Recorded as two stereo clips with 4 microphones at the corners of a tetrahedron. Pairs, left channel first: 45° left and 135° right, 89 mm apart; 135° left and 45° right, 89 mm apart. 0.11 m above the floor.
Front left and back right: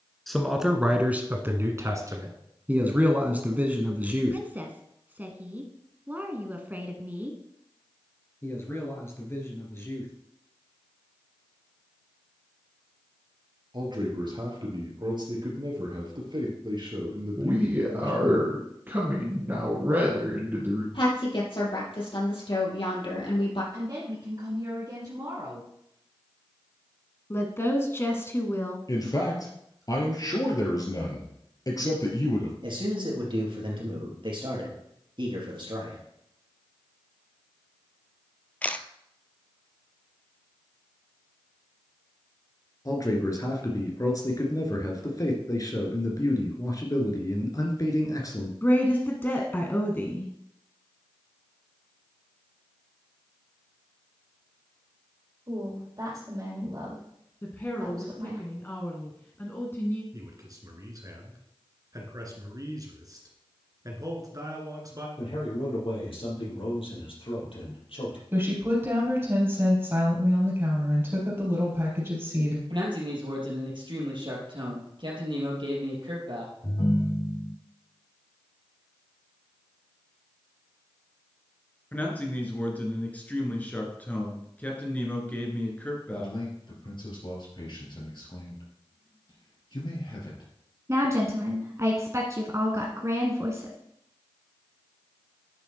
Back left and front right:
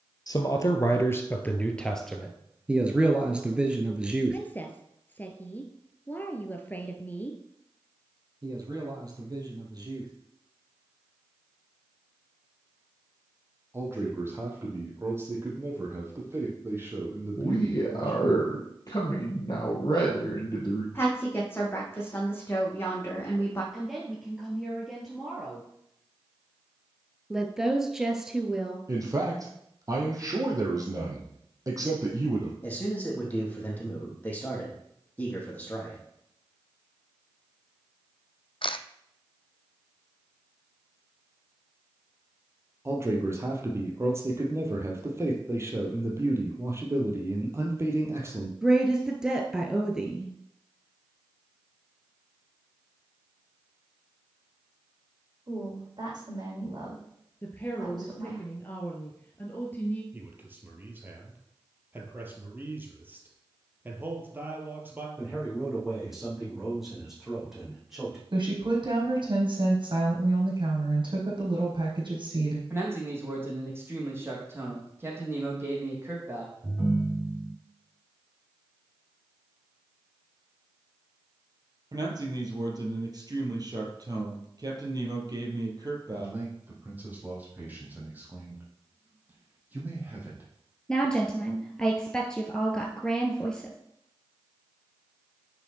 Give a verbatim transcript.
Some other writers of the New Testament. He has realized the vision of his youth. Princess, said he, why are you afraid of me? He has realized the vision of his youth. All drapers have to be, or else they could never have the faith they show in the We are coming now rather into the. Patsy gets our breakfast on the stove yonder, and we buy. And then we can come here again tomorrow. Let those jest who will. In fact, I am sure there is none, except that you would have. As soon as it would do for them to move, they started, eager for the strife. All drapers have to be, or else they could never have the faith they show in the beauty, washability, and unfading excellence. Great is the debt I owe thee. Ooh, that's the man in love. The peril is thickening hourly, and Ottigny. He would kiss Marie's hand, and press Marie's wrist, and hold dialogues by. When Harry rode away, something rose in his throat and choked. So she put down her ten cents silently on the counter and took up the little package of seed. Pronouncing these words in an extremely sharp tone, Captain Nemo gave me a curt bow. Pronouncing these words in an extremely sharp tone, Captain Nemo gave me a curt bow. At length the princess lost patience and exclaimed, "You may have it." Now, gentlemen, I expect you've all got grand voices.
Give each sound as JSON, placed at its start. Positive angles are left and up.
{"t": 0.3, "sound": "a man speaking", "azimuth_deg": 135, "distance_m": 1.5}
{"t": 2.7, "sound": "a man speaking", "azimuth_deg": -100, "distance_m": 1.1}
{"t": 4.3, "sound": "a woman speaking", "azimuth_deg": 180, "distance_m": 1.3}
{"t": 8.4, "sound": "a man speaking", "azimuth_deg": -10, "distance_m": 3.0}
{"t": 13.7, "sound": "a man speaking", "azimuth_deg": -105, "distance_m": 3.0}
{"t": 17.4, "sound": "a man speaking", "azimuth_deg": 170, "distance_m": 2.0}
{"t": 20.9, "sound": "a woman speaking", "azimuth_deg": 70, "distance_m": 4.0}
{"t": 23.7, "sound": "a woman speaking", "azimuth_deg": -135, "distance_m": 1.9}
{"t": 27.3, "sound": "a woman speaking", "azimuth_deg": 35, "distance_m": 1.3}
{"t": 28.9, "sound": "a man speaking", "azimuth_deg": 0, "distance_m": 3.0}
{"t": 32.6, "sound": "a man speaking", "azimuth_deg": -155, "distance_m": 3.5}
{"t": 38.6, "sound": "a camera shutter", "azimuth_deg": 120, "distance_m": 0.5}
{"t": 42.9, "sound": "a man speaking", "azimuth_deg": 5, "distance_m": 2.5}
{"t": 48.6, "sound": "a woman speaking", "azimuth_deg": 25, "distance_m": 1.1}
{"t": 55.5, "sound": "a woman speaking", "azimuth_deg": -85, "distance_m": 4.5}
{"t": 57.4, "sound": "a woman speaking", "azimuth_deg": 85, "distance_m": 1.4}
{"t": 60.1, "sound": "a man speaking", "azimuth_deg": -105, "distance_m": 2.5}
{"t": 65.2, "sound": "a man speaking", "azimuth_deg": 40, "distance_m": 4.5}
{"t": 68.3, "sound": "a woman speaking", "azimuth_deg": -70, "distance_m": 4.5}
{"t": 72.7, "sound": "a man speaking", "azimuth_deg": -105, "distance_m": 3.5}
{"t": 76.6, "sound": "a ringtone", "azimuth_deg": 15, "distance_m": 5.5}
{"t": 81.9, "sound": "a man speaking", "azimuth_deg": -20, "distance_m": 2.5}
{"t": 86.1, "sound": "a man speaking", "azimuth_deg": 25, "distance_m": 4.0}
{"t": 90.9, "sound": "a woman speaking", "azimuth_deg": -150, "distance_m": 1.2}